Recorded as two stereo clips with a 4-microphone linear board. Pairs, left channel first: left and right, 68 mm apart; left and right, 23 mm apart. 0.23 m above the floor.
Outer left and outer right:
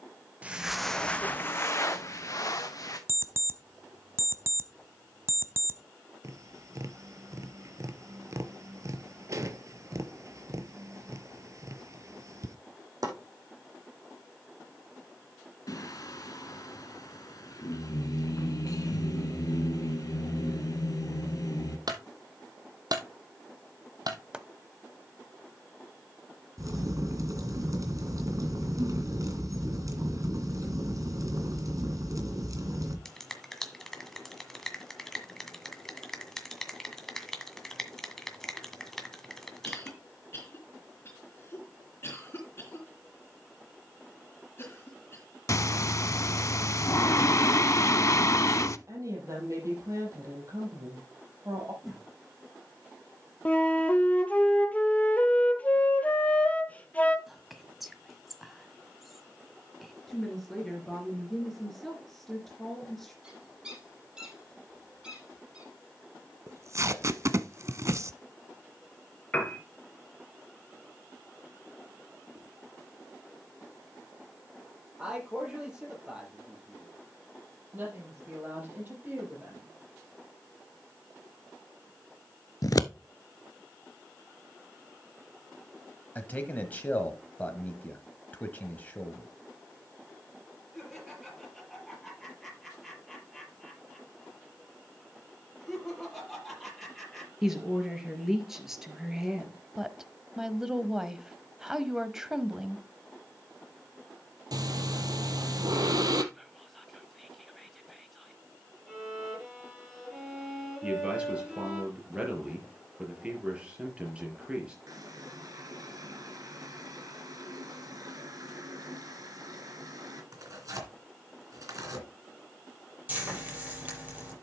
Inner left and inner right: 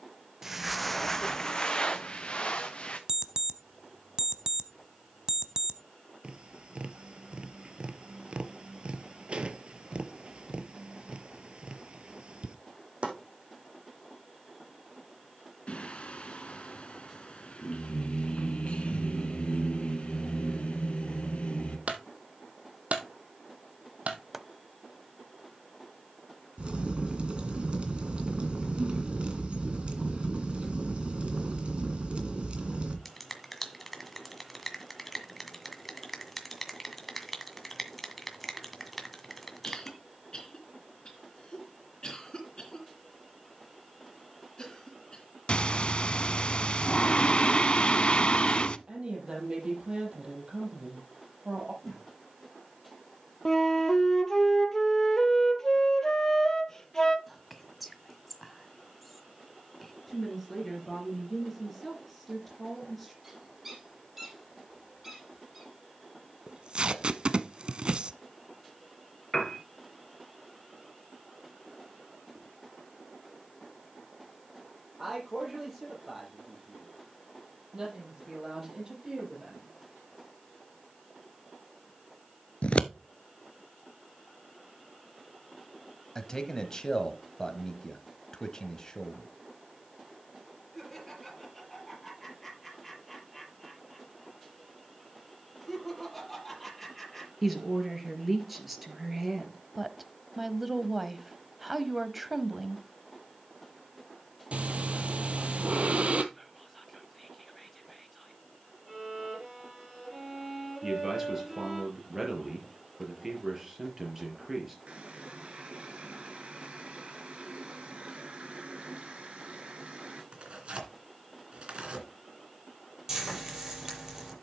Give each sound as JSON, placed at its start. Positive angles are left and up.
{"t": 0.4, "sound": "footsteps", "side_deg": -20, "distance_m": 0.7}
{"t": 3.1, "sound": "an alarm clock", "side_deg": -40, "distance_m": 0.7}
{"t": 6.2, "sound": "tapping", "side_deg": -55, "distance_m": 0.8}
{"t": 13.0, "sound": "chopping", "side_deg": -70, "distance_m": 3.5}
{"t": 15.7, "sound": "singing", "side_deg": 65, "distance_m": 1.7}
{"t": 21.9, "sound": "a clunk", "side_deg": -80, "distance_m": 1.5}
{"t": 24.3, "sound": "chopping", "side_deg": -15, "distance_m": 0.7}
{"t": 26.6, "sound": "a crack", "side_deg": -60, "distance_m": 2.5}
{"t": 33.0, "sound": "a finger snap", "side_deg": 5, "distance_m": 1.7}
{"t": 39.6, "sound": "a cough", "side_deg": 35, "distance_m": 3.0}
{"t": 45.5, "sound": "breathing", "side_deg": 50, "distance_m": 0.5}
{"t": 48.9, "sound": "a woman speaking", "side_deg": -50, "distance_m": 6.0}
{"t": 51.8, "sound": "a whoosh", "side_deg": 0, "distance_m": 3.5}
{"t": 53.5, "sound": "a flute", "side_deg": 25, "distance_m": 1.0}
{"t": 57.3, "sound": "whispering", "side_deg": -5, "distance_m": 1.7}
{"t": 60.1, "sound": "a woman speaking", "side_deg": 5, "distance_m": 3.5}
{"t": 63.2, "sound": "a bird", "side_deg": -15, "distance_m": 6.5}
{"t": 66.5, "sound": "tape being pulled", "side_deg": -50, "distance_m": 0.6}
{"t": 69.3, "sound": "a piano", "side_deg": 20, "distance_m": 2.5}
{"t": 72.3, "sound": "a zipper", "side_deg": -30, "distance_m": 7.0}
{"t": 75.0, "sound": "a man speaking", "side_deg": -15, "distance_m": 6.0}
{"t": 77.7, "sound": "a woman speaking", "side_deg": -30, "distance_m": 6.5}
{"t": 82.6, "sound": "scissors", "side_deg": 65, "distance_m": 0.7}
{"t": 86.2, "sound": "a man speaking", "side_deg": 25, "distance_m": 1.2}
{"t": 90.7, "sound": "laughter", "side_deg": 0, "distance_m": 6.0}
{"t": 97.4, "sound": "a woman speaking", "side_deg": -5, "distance_m": 3.5}
{"t": 99.8, "sound": "a woman speaking", "side_deg": -10, "distance_m": 1.1}
{"t": 104.5, "sound": "breathing", "side_deg": -80, "distance_m": 1.1}
{"t": 106.3, "sound": "whispering", "side_deg": 0, "distance_m": 1.3}
{"t": 108.9, "sound": "a violin", "side_deg": -5, "distance_m": 7.0}
{"t": 110.8, "sound": "a man speaking", "side_deg": -20, "distance_m": 4.5}
{"t": 114.9, "sound": "a running tap", "side_deg": -70, "distance_m": 2.5}
{"t": 120.3, "sound": "tearing paper", "side_deg": -60, "distance_m": 3.0}
{"t": 123.1, "sound": "frying", "side_deg": -25, "distance_m": 7.5}